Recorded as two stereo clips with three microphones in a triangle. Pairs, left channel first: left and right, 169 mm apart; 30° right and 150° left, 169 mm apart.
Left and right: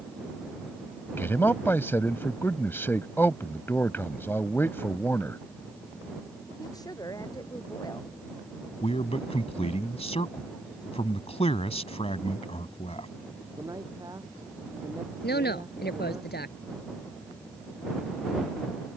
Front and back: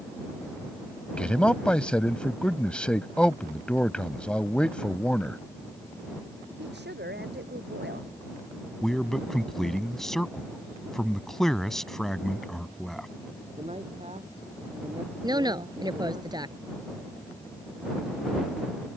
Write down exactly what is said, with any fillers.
"Get him up," I said, "and for goodness' sake open the door, Thomas. I'll wait for Warner." "Heat sugar and it will boil." We are but completing the circle. From the clearest fragment Ark left. The night passed. No, no, interposed the doctor.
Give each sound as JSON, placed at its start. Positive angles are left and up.
{"t": 1.2, "sound": "a man speaking", "azimuth_deg": 40}
{"t": 6.6, "sound": "a woman speaking", "azimuth_deg": 160}
{"t": 8.8, "sound": "a man speaking", "azimuth_deg": 55}
{"t": 13.6, "sound": "a man speaking", "azimuth_deg": -160}
{"t": 15.2, "sound": "a woman speaking", "azimuth_deg": 85}